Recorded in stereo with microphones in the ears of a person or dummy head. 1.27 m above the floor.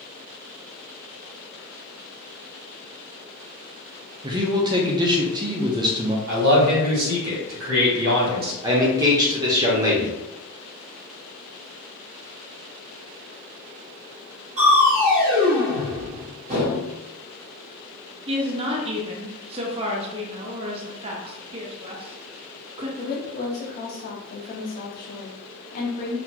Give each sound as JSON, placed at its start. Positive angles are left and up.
{"t": 4.2, "sound": "a man speaking", "side_deg": -20, "distance_m": 0.5}
{"t": 6.3, "sound": "a man speaking", "side_deg": -80, "distance_m": 1.9}
{"t": 8.6, "sound": "a man speaking", "side_deg": -20, "distance_m": 0.8}
{"t": 14.6, "sound": "crushing", "side_deg": -40, "distance_m": 1.8}
{"t": 18.3, "sound": "a woman speaking", "side_deg": -35, "distance_m": 0.7}
{"t": 23.0, "sound": "a woman speaking", "side_deg": 45, "distance_m": 0.8}